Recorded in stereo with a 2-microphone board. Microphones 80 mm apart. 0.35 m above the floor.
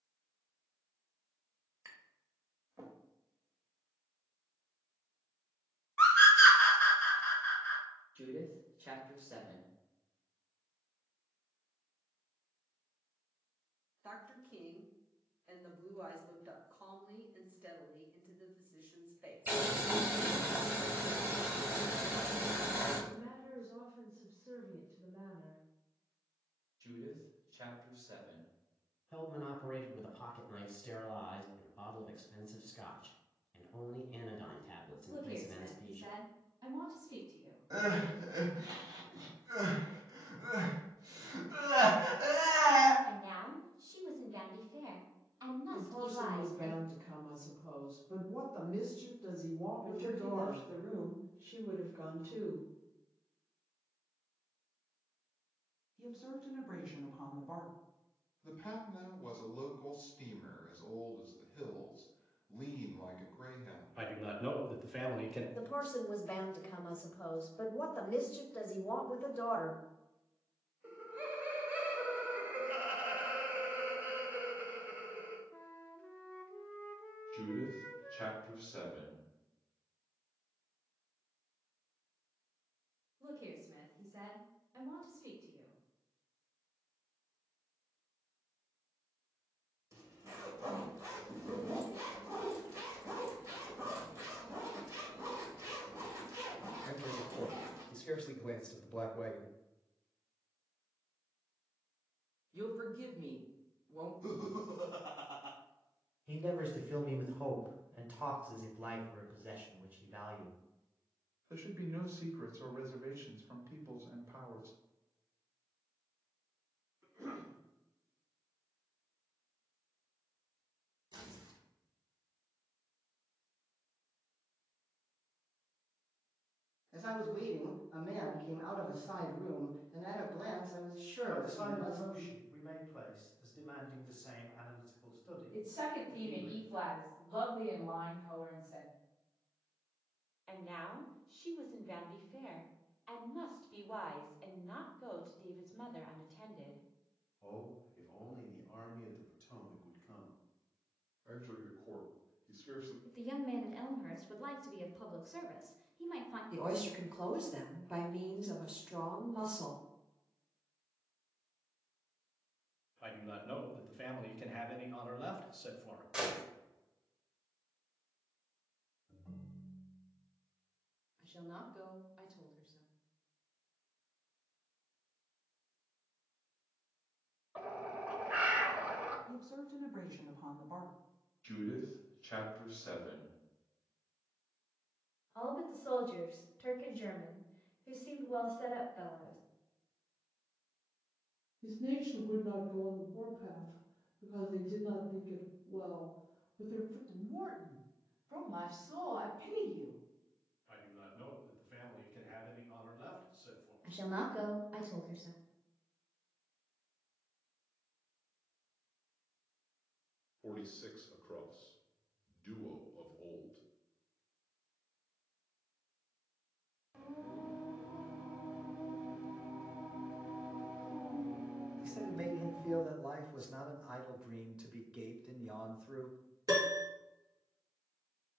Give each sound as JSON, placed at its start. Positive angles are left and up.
{"t": 1.9, "sound": "tapping", "side_deg": -40, "distance_m": 0.9}
{"t": 6.0, "sound": "a scream", "side_deg": 25, "distance_m": 1.7}
{"t": 8.2, "sound": "a man speaking", "side_deg": -25, "distance_m": 0.8}
{"t": 14.0, "sound": "a woman speaking", "side_deg": -20, "distance_m": 1.3}
{"t": 19.5, "sound": "boiling", "side_deg": -25, "distance_m": 1.6}
{"t": 23.1, "sound": "a woman speaking", "side_deg": -35, "distance_m": 1.0}
{"t": 26.8, "sound": "a man speaking", "side_deg": -50, "distance_m": 1.8}
{"t": 29.1, "sound": "a man speaking", "side_deg": 10, "distance_m": 1.3}
{"t": 35.1, "sound": "a woman speaking", "side_deg": -55, "distance_m": 2.5}
{"t": 37.7, "sound": "crying", "side_deg": -55, "distance_m": 1.4}
{"t": 43.0, "sound": "a woman speaking", "side_deg": -50, "distance_m": 1.5}
{"t": 45.7, "sound": "a woman speaking", "side_deg": -35, "distance_m": 2.5}
{"t": 49.8, "sound": "a woman speaking", "side_deg": -35, "distance_m": 1.4}
{"t": 56.0, "sound": "a woman speaking", "side_deg": -5, "distance_m": 1.7}
{"t": 58.4, "sound": "a man speaking", "side_deg": 20, "distance_m": 1.3}
{"t": 64.0, "sound": "a man speaking", "side_deg": -5, "distance_m": 0.9}
{"t": 65.5, "sound": "a woman speaking", "side_deg": 25, "distance_m": 1.0}
{"t": 70.8, "sound": "laughter", "side_deg": -20, "distance_m": 0.8}
{"t": 75.5, "sound": "a flute", "side_deg": 20, "distance_m": 0.5}
{"t": 77.3, "sound": "a man speaking", "side_deg": 15, "distance_m": 1.9}
{"t": 83.2, "sound": "a woman speaking", "side_deg": -40, "distance_m": 1.2}
{"t": 89.9, "sound": "a zipper", "side_deg": -35, "distance_m": 1.4}
{"t": 96.8, "sound": "a man speaking", "side_deg": 15, "distance_m": 1.0}
{"t": 102.5, "sound": "a woman speaking", "side_deg": -35, "distance_m": 2.5}
{"t": 104.2, "sound": "laughter", "side_deg": -60, "distance_m": 2.5}
{"t": 106.3, "sound": "a man speaking", "side_deg": -20, "distance_m": 1.3}
{"t": 111.5, "sound": "a man speaking", "side_deg": -35, "distance_m": 1.0}
{"t": 117.0, "sound": "a cough", "side_deg": -40, "distance_m": 2.5}
{"t": 121.1, "sound": "tearing paper", "side_deg": -75, "distance_m": 1.0}
{"t": 126.9, "sound": "a man speaking", "side_deg": -20, "distance_m": 1.9}
{"t": 131.3, "sound": "a man speaking", "side_deg": 10, "distance_m": 2.0}
{"t": 135.5, "sound": "a woman speaking", "side_deg": -55, "distance_m": 2.0}
{"t": 140.5, "sound": "a woman speaking", "side_deg": 0, "distance_m": 1.3}
{"t": 147.4, "sound": "a man speaking", "side_deg": 15, "distance_m": 1.9}
{"t": 151.2, "sound": "a man speaking", "side_deg": -30, "distance_m": 1.7}
{"t": 153.1, "sound": "a woman speaking", "side_deg": 0, "distance_m": 0.9}
{"t": 156.5, "sound": "a woman speaking", "side_deg": -10, "distance_m": 0.9}
{"t": 163.0, "sound": "a man speaking", "side_deg": 0, "distance_m": 1.1}
{"t": 166.1, "sound": "a gunshot", "side_deg": -10, "distance_m": 1.0}
{"t": 169.1, "sound": "a ringtone", "side_deg": 0, "distance_m": 1.6}
{"t": 171.2, "sound": "a woman speaking", "side_deg": -10, "distance_m": 1.0}
{"t": 177.6, "sound": "a bird", "side_deg": -20, "distance_m": 0.7}
{"t": 179.3, "sound": "a woman speaking", "side_deg": -60, "distance_m": 1.7}
{"t": 181.4, "sound": "a man speaking", "side_deg": 20, "distance_m": 2.0}
{"t": 185.3, "sound": "a woman speaking", "side_deg": 15, "distance_m": 1.2}
{"t": 191.6, "sound": "a woman speaking", "side_deg": -50, "distance_m": 2.0}
{"t": 197.1, "sound": "a woman speaking", "side_deg": -50, "distance_m": 1.5}
{"t": 200.7, "sound": "a man speaking", "side_deg": -15, "distance_m": 2.5}
{"t": 203.8, "sound": "a woman speaking", "side_deg": -20, "distance_m": 0.8}
{"t": 210.4, "sound": "a man speaking", "side_deg": 15, "distance_m": 1.0}
{"t": 216.9, "sound": "singing", "side_deg": -15, "distance_m": 1.2}
{"t": 221.8, "sound": "a man speaking", "side_deg": -15, "distance_m": 0.9}
{"t": 226.5, "sound": "a piano", "side_deg": -50, "distance_m": 1.7}